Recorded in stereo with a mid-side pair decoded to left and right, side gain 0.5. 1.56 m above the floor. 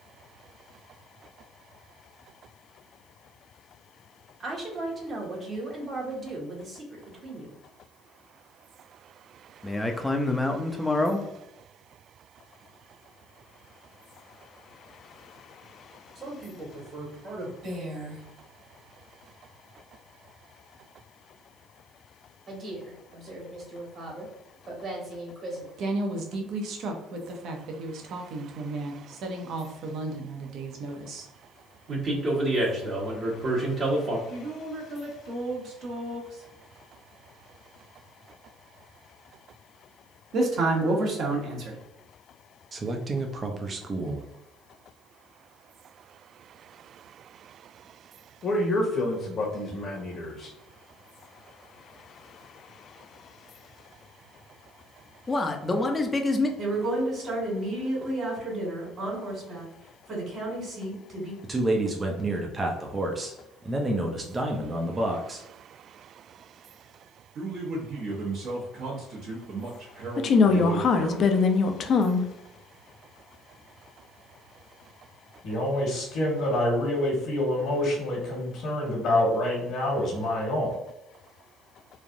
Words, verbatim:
I should like to know what you and Barbara do with a secret between you. May I climb the mountain tomorrow? Some people prefer part of bear. My dear, observed Mister O'Father, but glancing inquisitively. Daniel was deeply struck with the fact that he was talking to a man setting off for London at a day's notice. We peeked over the edge, though, and heard Pershing telephone. You don't recollect dogs, dogs. This time, Wolverstone answered. Selecting a proper school. What are your feelings about these man-eaters? What? The one as big as me? They were going to start immediately after dinner, on horseback, for the county seat to be... The two ladies went near to pat the horse, and then they noticed Diamond on the box. Truly would he of himself constitute the much heralded... But you know your heart is better than your tongue. The only skin that I really feel emotionally concerned about right now is my own.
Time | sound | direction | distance
4.4 | a woman speaking | 40° right | 1.2 m
9.6 | a man speaking | 10° left | 0.6 m
16.1 | a man speaking | 45° right | 1.6 m
17.6 | a woman speaking | 55° right | 1.6 m
22.5 | a woman speaking | 40° right | 1.6 m
25.8 | a woman speaking | 60° right | 0.7 m
31.9 | a man speaking | 50° right | 1.2 m
34.3 | a woman speaking | 65° right | 1.6 m
40.3 | a man speaking | 55° right | 1.1 m
42.7 | a man speaking | 35° right | 0.6 m
48.4 | a man speaking | 50° left | 1.0 m
55.3 | a man speaking | 25° left | 0.6 m
56.6 | a woman speaking | 35° right | 1.7 m
61.4 | a man speaking | 25° right | 0.6 m
67.3 | a man speaking | 60° right | 1.1 m
70.2 | a woman speaking | 50° left | 0.5 m
75.4 | a man speaking | 70° left | 1.3 m